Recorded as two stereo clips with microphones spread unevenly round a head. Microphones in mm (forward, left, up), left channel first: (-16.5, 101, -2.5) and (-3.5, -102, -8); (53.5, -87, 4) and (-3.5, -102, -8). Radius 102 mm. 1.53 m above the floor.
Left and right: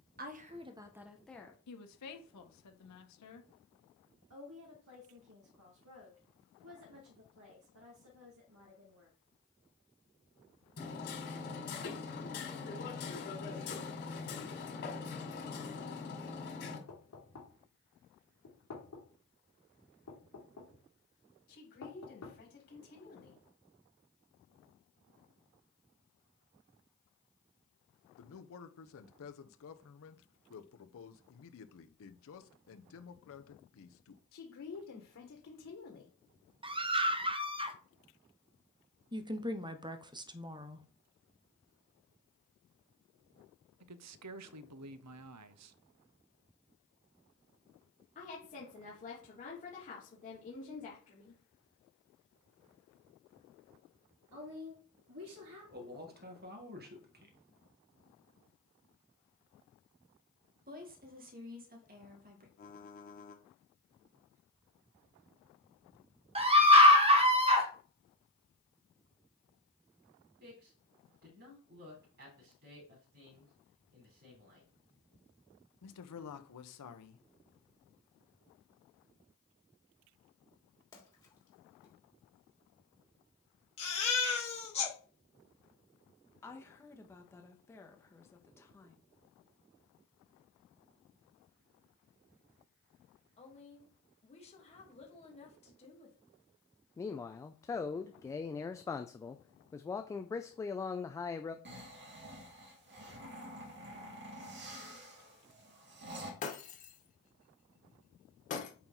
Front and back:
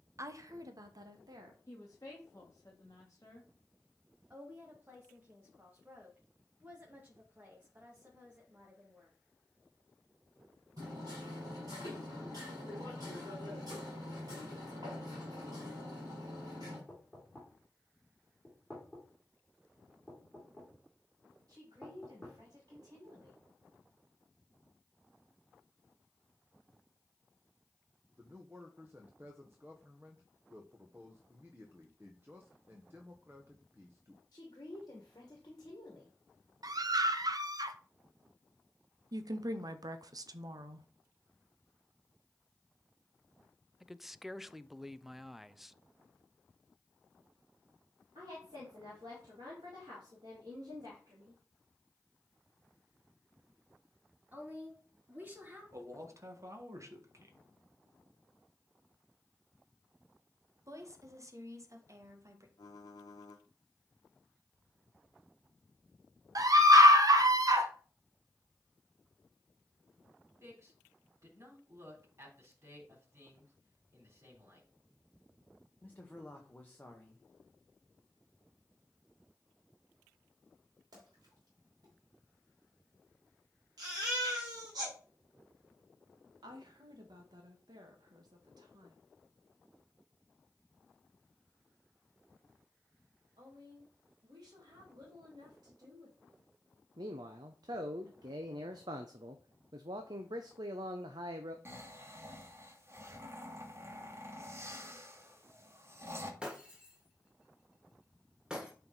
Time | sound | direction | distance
0.2 | a woman speaking | 130° right | 1.3 m
1.7 | a woman speaking | 90° left | 1.5 m
4.3 | a woman speaking | 105° right | 2.5 m
10.8 | hammering | 130° left | 5.5 m
16.9 | knocking | 100° left | 3 m
21.5 | a woman speaking | 135° left | 5.5 m
28.2 | a man speaking | 115° left | 1.0 m
34.3 | a woman speaking | 65° left | 1.6 m
36.6 | a scream | 155° right | 0.9 m
39.1 | a woman speaking | 155° right | 0.7 m
43.8 | a man speaking | 80° right | 0.7 m
48.1 | a woman speaking | 145° left | 3 m
54.3 | a woman speaking | 110° right | 3.5 m
55.7 | a man speaking | 130° right | 1.5 m
60.7 | a woman speaking | 135° right | 1.8 m
62.6 | typing on a keyboard | 40° left | 1.1 m
66.3 | a scream | 150° right | 1.4 m
70.4 | a man speaking | 125° right | 3.5 m
75.8 | a man speaking | 100° left | 1.2 m
80.9 | a splash | 165° left | 3 m
83.8 | a baby crying | 155° left | 3 m
86.4 | a woman speaking | 170° left | 1.4 m
93.4 | a woman speaking | 155° left | 2.5 m
97.0 | a man speaking | 170° left | 0.5 m
101.7 | snoring | 120° right | 1.7 m
106.4 | breaking glass | 110° left | 1.4 m